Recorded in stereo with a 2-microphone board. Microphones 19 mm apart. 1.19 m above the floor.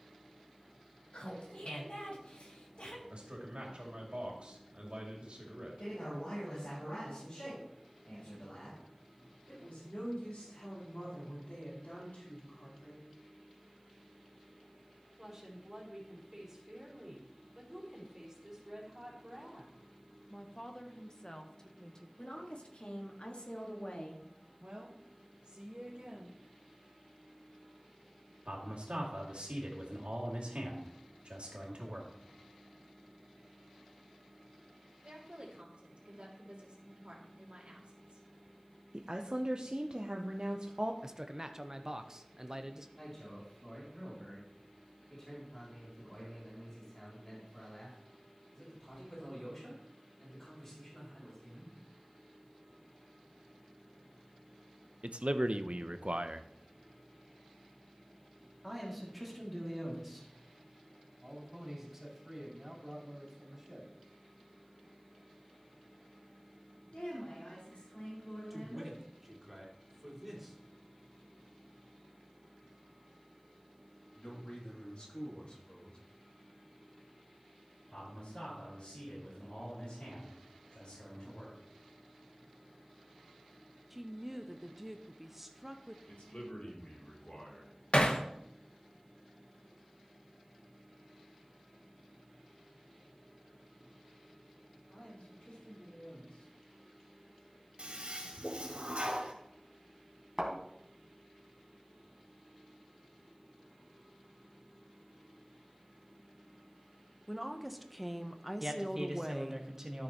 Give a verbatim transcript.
Oh, yeah, that, that... I struck a match on my box and lighted a cigarette. Getting our wireless apparatus in shape, answered the lad. It was no use telling Mother what they had done to you, Cartwright. Flesh and blood we can face fairly, but who can face this red-hot brat? My father himself took me to... When August came, I sailed away. Well, see you again. Baba Mustafa was seated with an awl in his hand, just going to work. They are fully competent to conduct the business of the department in my absence. The Icelanders seem to have renounced all... I struck a match on my box and lighted... Hi, Joe. Lord Hurlbird. He turned upon me with the oily and uneasy sound he meant for a laugh. Is it the party with Alyosha? And the conversation I had with him? It's liberty we require. I am Sir Tristram de Leonis. All the ponies except three have now brought word from the ship. Damn my eyes, exclaimed Lord Lambert. To win, she cried, for this. You don't read them in school, I suppose. Baba Mustafa was seated with an awl in his hand, just going to work. She knew that the Duke would be struck with... It's liberty we require. When August came, I sailed away.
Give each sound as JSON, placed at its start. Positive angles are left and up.
{"t": 1.1, "sound": "laughter", "side_deg": 65, "distance_m": 2.5}
{"t": 3.1, "sound": "a man speaking", "side_deg": -60, "distance_m": 2.5}
{"t": 5.8, "sound": "a man speaking", "side_deg": 60, "distance_m": 5.0}
{"t": 9.5, "sound": "a woman speaking", "side_deg": 85, "distance_m": 5.0}
{"t": 15.2, "sound": "a woman speaking", "side_deg": -20, "distance_m": 3.5}
{"t": 20.3, "sound": "a woman speaking", "side_deg": 30, "distance_m": 0.8}
{"t": 22.2, "sound": "a woman speaking", "side_deg": 75, "distance_m": 1.7}
{"t": 24.6, "sound": "a woman speaking", "side_deg": -60, "distance_m": 1.5}
{"t": 28.4, "sound": "a man speaking", "side_deg": -70, "distance_m": 2.5}
{"t": 35.0, "sound": "a woman speaking", "side_deg": -65, "distance_m": 2.5}
{"t": 38.9, "sound": "a woman speaking", "side_deg": -50, "distance_m": 0.6}
{"t": 41.0, "sound": "a man speaking", "side_deg": -30, "distance_m": 0.6}
{"t": 43.0, "sound": "a man speaking", "side_deg": 20, "distance_m": 3.0}
{"t": 48.5, "sound": "a man speaking", "side_deg": 30, "distance_m": 4.0}
{"t": 55.0, "sound": "a man speaking", "side_deg": -80, "distance_m": 0.5}
{"t": 58.6, "sound": "a man speaking", "side_deg": 0, "distance_m": 2.5}
{"t": 61.2, "sound": "a man speaking", "side_deg": -15, "distance_m": 4.0}
{"t": 66.9, "sound": "a woman speaking", "side_deg": 80, "distance_m": 4.0}
{"t": 68.5, "sound": "a man speaking", "side_deg": -5, "distance_m": 2.5}
{"t": 74.2, "sound": "a man speaking", "side_deg": 55, "distance_m": 2.5}
{"t": 77.9, "sound": "a man speaking", "side_deg": 55, "distance_m": 5.0}
{"t": 83.9, "sound": "a woman speaking", "side_deg": -15, "distance_m": 0.5}
{"t": 86.1, "sound": "a man speaking", "side_deg": 85, "distance_m": 3.0}
{"t": 87.9, "sound": "hammering", "side_deg": 65, "distance_m": 1.0}
{"t": 94.9, "sound": "a man speaking", "side_deg": 80, "distance_m": 4.0}
{"t": 97.8, "sound": "a toilet flushing", "side_deg": -60, "distance_m": 1.7}
{"t": 100.4, "sound": "a thud", "side_deg": -25, "distance_m": 2.5}
{"t": 107.3, "sound": "a woman speaking", "side_deg": -5, "distance_m": 0.8}
{"t": 108.6, "sound": "a man speaking", "side_deg": -25, "distance_m": 1.5}